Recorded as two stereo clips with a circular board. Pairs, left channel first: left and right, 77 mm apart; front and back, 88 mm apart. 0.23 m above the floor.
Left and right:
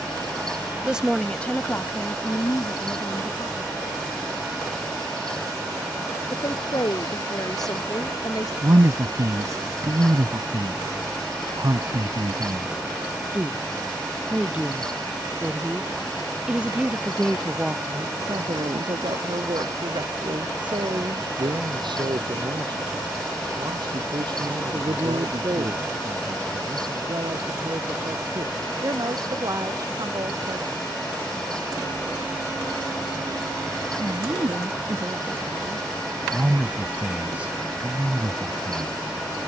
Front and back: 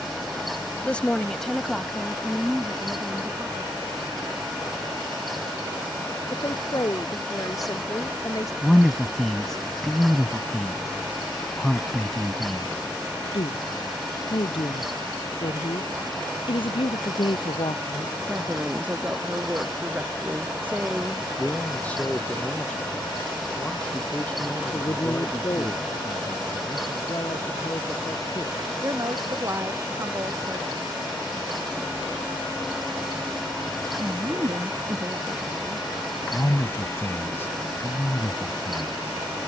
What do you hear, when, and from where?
0.8 s a woman speaking: 50° right; by 4.0 s 105° left
6.3 s a woman speaking: 50° left
8.6 s a man speaking: 85° right
13.3 s a woman speaking: 15° right
18.3 s a woman speaking: 110° right
21.4 s a man speaking: 75° right
24.7 s a man speaking: 55° right
28.8 s a woman speaking: 125° right
34.0 s a woman speaking: 135° right
36.3 s a man speaking: 35° right